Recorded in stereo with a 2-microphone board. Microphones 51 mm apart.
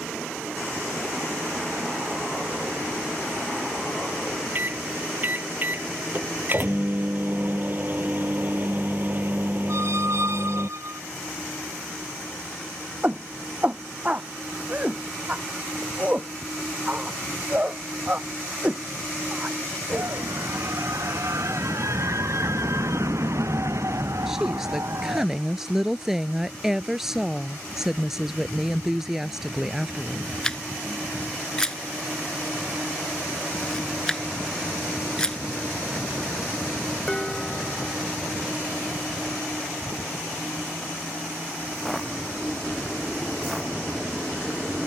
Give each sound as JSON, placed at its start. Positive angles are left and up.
{"t": 4.5, "sound": "a microwave", "side_deg": -40}
{"t": 9.7, "sound": "a squeak", "side_deg": -65}
{"t": 13.0, "sound": "a shout", "side_deg": -30}
{"t": 19.9, "sound": "a scream", "side_deg": -65}
{"t": 24.3, "sound": "a woman speaking", "side_deg": -5}
{"t": 30.4, "sound": "a camera shutter", "side_deg": 15}
{"t": 37.1, "sound": "dishes clattering", "side_deg": 15}
{"t": 41.7, "sound": "footsteps", "side_deg": 0}